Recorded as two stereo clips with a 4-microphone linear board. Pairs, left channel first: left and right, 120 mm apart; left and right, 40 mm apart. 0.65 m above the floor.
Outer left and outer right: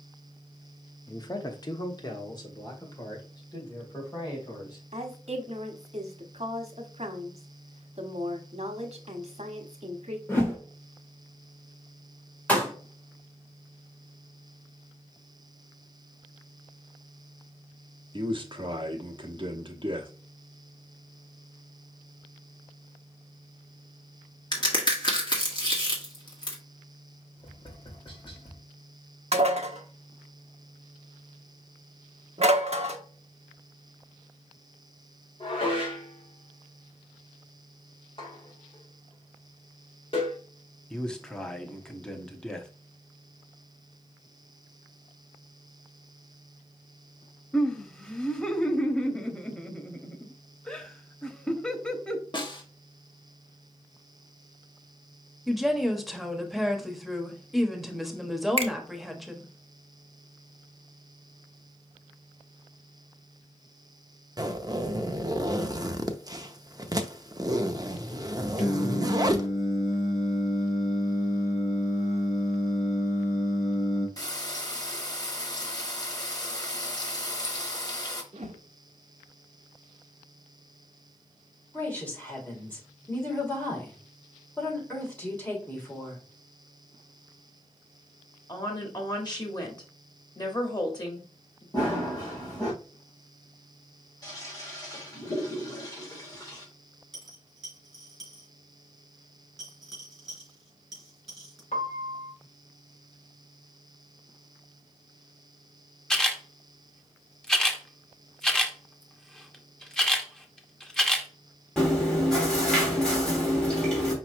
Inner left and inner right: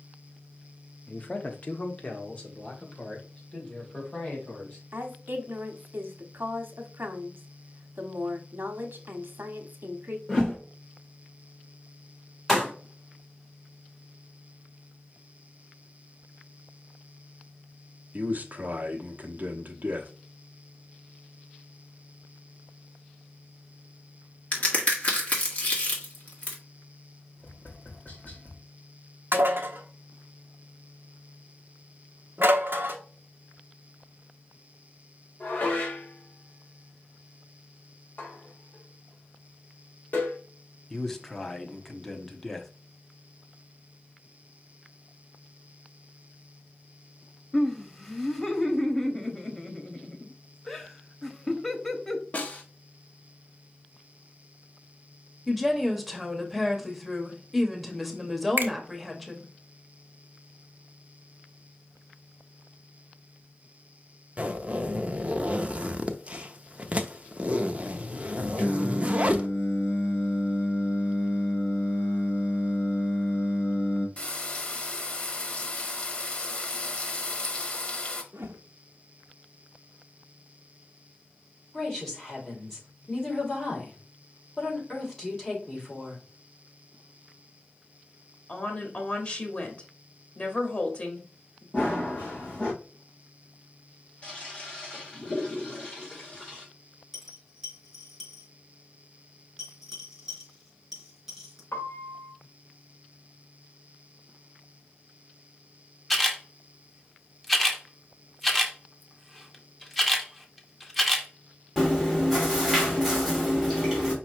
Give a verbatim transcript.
In front of two hotels a block apart stood their proprietors. As ignorance is the cause of crimes, the more knowledge and science increase. He was tried and condemned to death. He was tried and condemned to death. Eugenio's tone apparently threw even to Miss Miller's own apprehension. Gracious heavens, neither have I. What on earth do you take me for? On and on she went, never halting.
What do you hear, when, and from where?
1.1 s a man speaking: 30° left (ahead or behind), 0.7 m; by 4.8 s 35° left (ahead or behind), 3.5 m
4.9 s a woman speaking: 60° right (ahead or behind), 1.2 m
10.3 s a whoosh: 15° left (ahead or behind), 1.9 m
12.5 s a pop: 10° left (ahead or behind), 1.9 m
18.1 s a man speaking: 45° right (ahead or behind), 1.0 m
24.5 s a crack: 40° left (ahead or behind), 1.7 m
27.4 s tapping: 45° left (ahead or behind), 1.6 m
29.3 s dishes clattering: 65° right (ahead or behind), 0.8 m
35.4 s dishes clattering: 50° left (ahead or behind), 1.7 m
40.9 s a man speaking: 5° left (ahead or behind), 0.9 m
47.5 s laughter: 10° left (ahead or behind), 0.8 m
52.3 s a snare drum: 40° left (ahead or behind), 1.0 m
55.5 s a woman speaking: centre (ahead or behind), 1.0 m
58.6 s a finger snap: 55° right (ahead or behind), 0.9 m
64.4 s a zipper: 30° right (ahead or behind), 0.6 m
68.6 s singing: 60° left (ahead or behind), 2.0 m
74.2 s frying: 30° left (ahead or behind), 0.9 m
78.3 s a whoosh: 70° right (ahead or behind), 0.6 m
81.7 s a woman speaking: 15° left (ahead or behind), 2.5 m
88.5 s a woman speaking: 35° left (ahead or behind), 1.5 m
91.7 s running footsteps: 35° left (ahead or behind), 3 m
94.2 s a toilet flushing: 30° left (ahead or behind), 2.5 m
97.1 s a dropped coin: 5° left (ahead or behind), 3.5 m
101.7 s a piano: 80° left, 1.1 m
106.1 s a camera shutter: 5° left (ahead or behind), 0.8 m
111.8 s chewing: 5° left (ahead or behind), 2.5 m